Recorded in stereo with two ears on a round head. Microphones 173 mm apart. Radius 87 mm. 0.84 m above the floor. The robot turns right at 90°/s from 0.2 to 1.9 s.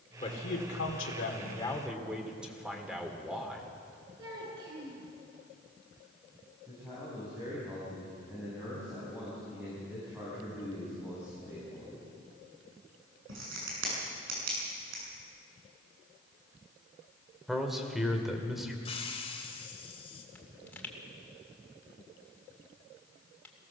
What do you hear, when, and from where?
0.2 s a man speaking: 35° left, 2.5 m; by 3.7 s 175° right, 2.5 m
4.2 s a child speaking: 65° right (ahead or behind), 7.5 m
6.7 s a man speaking: 10° right (ahead or behind), 7 m
13.3 s a crack: 70° right (ahead or behind), 7.5 m
17.5 s a man speaking: centre (ahead or behind), 2.5 m
18.9 s a hiss: 30° left (ahead or behind), 3 m
20.4 s a pop: 10° left (ahead or behind), 2.5 m